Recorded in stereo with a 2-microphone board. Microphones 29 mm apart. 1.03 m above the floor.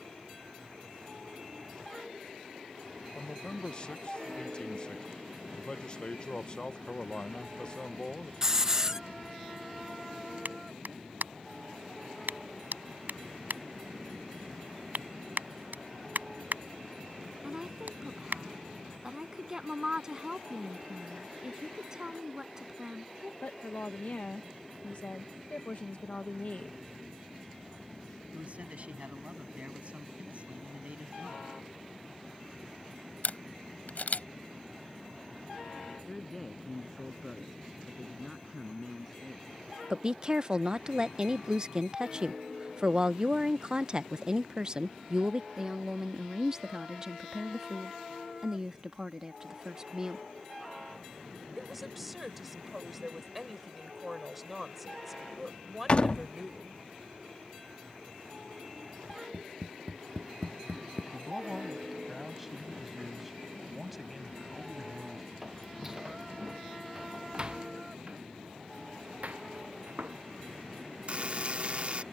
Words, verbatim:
On November sixth, eighteen sixty, the legislature of South Carolina assembled And I think, Papa, that I could get Mama to help me in planning if you could tell me what to plan. But for Laudonniere, he said, their fortunes could all be made. Who said that she had a love affair with some kinsman in the native village? Third day came the Four's brothers, but they did not come a man's way. But be careful not to let any Blueskin touch you, for while you are in contact with any person, you will be... The young woman arranged the cottage and prepared the food, and the youth departed after the first meal. It was absurd to suppose there was anything in Coronel's nonsense, but one never knew. The Bourbon with the proud city was used once again over the hills.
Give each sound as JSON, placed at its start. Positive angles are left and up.
{"t": 3.1, "sound": "a man speaking", "side_deg": 30}
{"t": 8.4, "sound": "a hiss", "side_deg": -20}
{"t": 10.4, "sound": "a clap", "side_deg": -80}
{"t": 17.4, "sound": "a woman speaking", "side_deg": -20}
{"t": 23.4, "sound": "a woman speaking", "side_deg": 55}
{"t": 28.3, "sound": "a man speaking", "side_deg": -50}
{"t": 33.2, "sound": "a camera shutter", "side_deg": 65}
{"t": 35.9, "sound": "a man speaking", "side_deg": 10}
{"t": 39.9, "sound": "a woman speaking", "side_deg": -30}
{"t": 45.6, "sound": "a woman speaking", "side_deg": -20}
{"t": 51.6, "sound": "a woman speaking", "side_deg": -5}
{"t": 55.9, "sound": "a door slam", "side_deg": 45}
{"t": 59.1, "sound": "tapping", "side_deg": -50}
{"t": 61.1, "sound": "a man speaking", "side_deg": -5}
{"t": 65.4, "sound": "footsteps", "side_deg": -10}
{"t": 71.1, "sound": "a buzzer", "side_deg": -45}